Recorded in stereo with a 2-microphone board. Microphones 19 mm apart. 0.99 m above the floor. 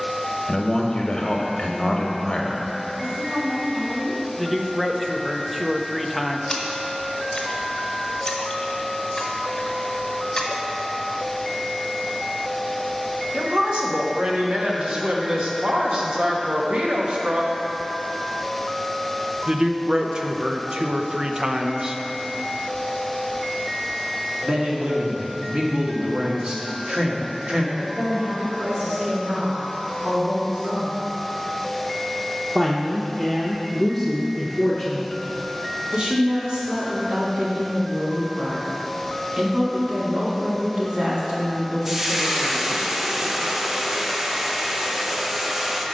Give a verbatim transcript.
And I want you to help and not admire. Did you throat to her two or three times? Impossible for any man to swim this far since our torpedo struck. The Duke wrote to her two or three times. Men and women mingled in the ranks, tramp, tramp. Then happy place to say now, all will come. Finally, Anne losing a fortune. Does she not start without thinking of Willie Clark, in hope that no further disaster will occur?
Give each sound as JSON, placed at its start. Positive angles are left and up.
{"t": 0.5, "sound": "a man speaking", "side_deg": 45, "distance_m": 1.0}
{"t": 3.0, "sound": "a woman speaking", "side_deg": -55, "distance_m": 1.4}
{"t": 4.4, "sound": "a man speaking", "side_deg": -5, "distance_m": 0.5}
{"t": 6.5, "sound": "a splash", "side_deg": 40, "distance_m": 1.0}
{"t": 13.3, "sound": "a woman speaking", "side_deg": -70, "distance_m": 1.1}
{"t": 19.5, "sound": "a man speaking", "side_deg": -45, "distance_m": 0.5}
{"t": 24.4, "sound": "a man speaking", "side_deg": -65, "distance_m": 1.5}
{"t": 27.8, "sound": "a woman speaking", "side_deg": -65, "distance_m": 2.0}
{"t": 32.5, "sound": "a woman speaking", "side_deg": -10, "distance_m": 0.8}
{"t": 35.9, "sound": "a woman speaking", "side_deg": -50, "distance_m": 2.0}
{"t": 41.9, "sound": "frying", "side_deg": -25, "distance_m": 0.6}